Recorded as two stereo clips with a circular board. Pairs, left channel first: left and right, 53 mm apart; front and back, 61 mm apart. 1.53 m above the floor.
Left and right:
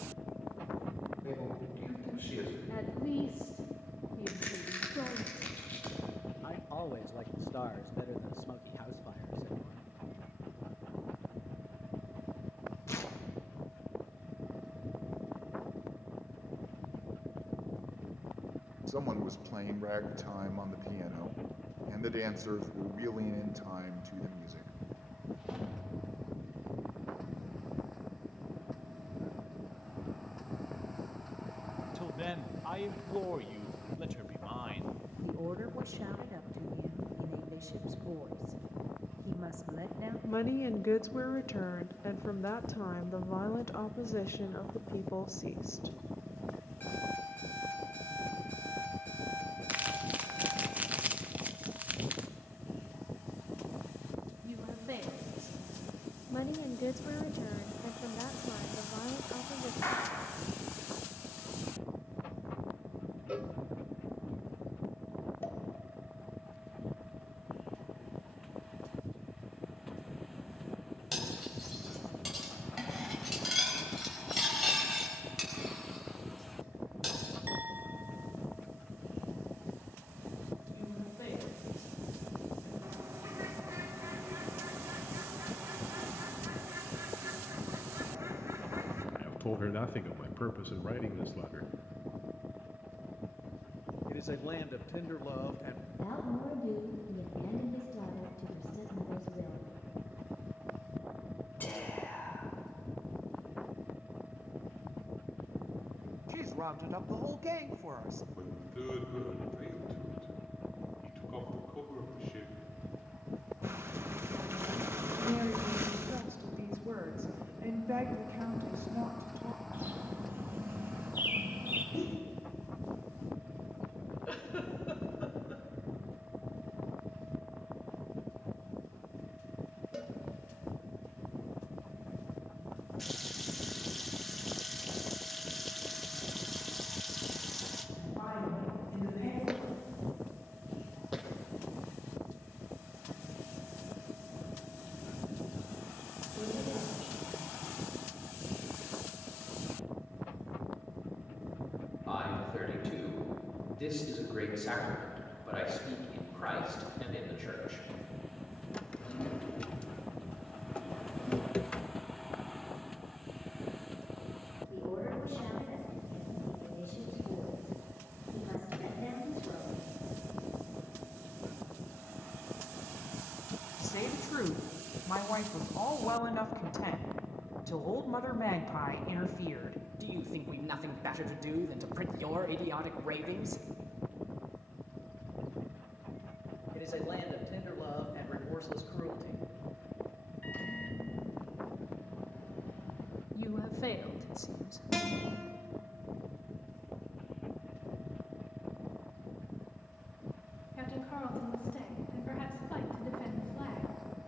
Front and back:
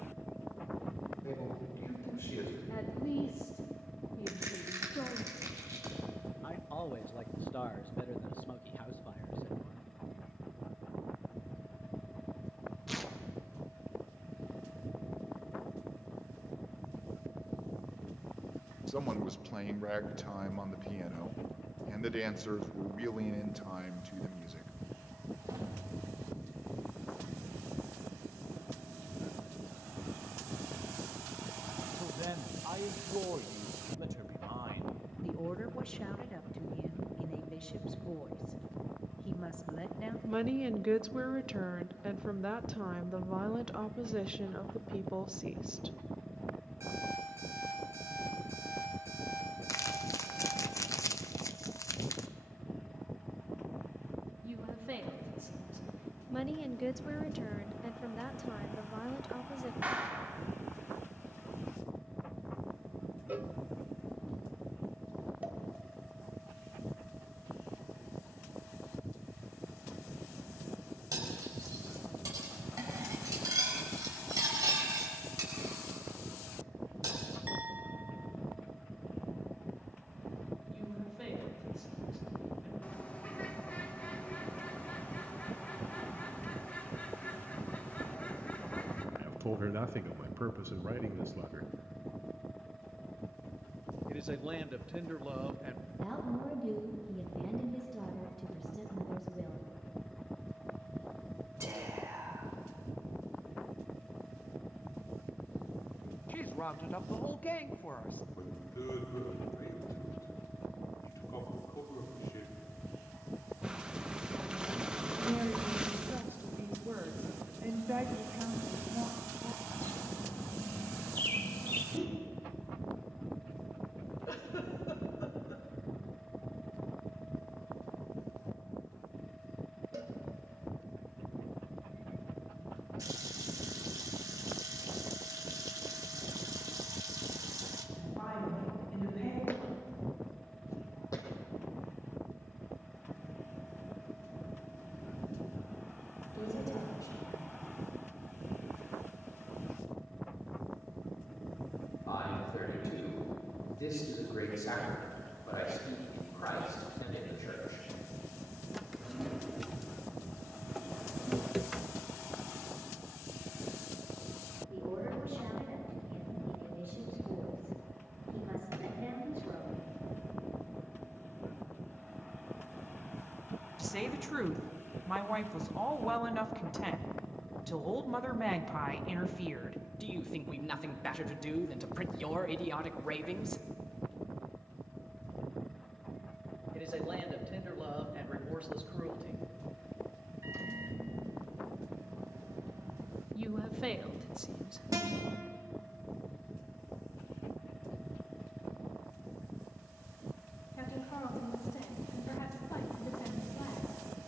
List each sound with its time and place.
1.2 s a man speaking: 40° left, 7 m
2.7 s a woman speaking: 40° left, 1.1 m
4.3 s a crack: 150° left, 4 m
6.4 s a man speaking: 60° left, 0.7 m
12.9 s tearing paper: 90° left, 1.2 m
18.9 s a man speaking: 100° right, 0.9 m
25.4 s a whoosh: 165° right, 3 m
31.9 s a man speaking: 170° right, 0.8 m
35.2 s a woman speaking: 80° right, 1.2 m
40.3 s a woman speaking: 105° left, 0.6 m
46.8 s an alarm clock: 145° left, 9 m
49.7 s crumpling: 30° right, 0.6 m
54.4 s a woman speaking: 125° right, 1.8 m
56.3 s a woman speaking: 90° left, 0.7 m
59.8 s a clap: 115° left, 2.5 m
63.3 s a cowbell: 140° right, 0.7 m
65.4 s a pop: 120° left, 1.6 m
71.1 s cutlery clinking: straight behind, 5 m
77.5 s a clink: 130° right, 0.7 m
80.7 s a woman speaking: 100° left, 7 m
82.8 s a bird: 65° right, 1.5 m
89.2 s a man speaking: 140° left, 0.7 m
94.1 s a man speaking: 105° left, 0.8 m
95.9 s a woman speaking: 90° left, 2 m
101.6 s whispering: 145° left, 5 m
106.3 s a woman speaking: 60° right, 0.7 m
108.3 s a man speaking: 15° left, 4 m
113.6 s breathing: 110° right, 0.9 m
115.2 s a woman speaking: 125° right, 3 m
119.7 s a bird: 45° right, 1.6 m
121.9 s a whoosh: 95° left, 4 m
124.3 s a giggle: 25° left, 2.5 m
129.9 s a cowbell: 170° right, 2.5 m
133.0 s a running tap: 175° left, 1.7 m
137.9 s a woman speaking: 75° left, 10 m
139.5 s footsteps: 25° right, 1.9 m; by 141.2 s straight ahead, 4 m
146.3 s a woman speaking: straight ahead, 10 m
152.1 s a man speaking: 10° left, 5.5 m
158.7 s a drawer: 95° left, 0.8 m
164.7 s a woman speaking: 125° left, 4.5 m
168.7 s a drawer: 145° right, 4.5 m
173.8 s a woman speaking: 90° left, 1.4 m
180.0 s a man speaking: 80° right, 1.3 m
186.7 s a man speaking: 110° left, 2.5 m
190.4 s a microwave: 145° left, 1.5 m
193.3 s a woman speaking: 100° left, 1.0 m
194.9 s a guitar: 175° left, 3 m
200.8 s a woman speaking: 30° left, 4 m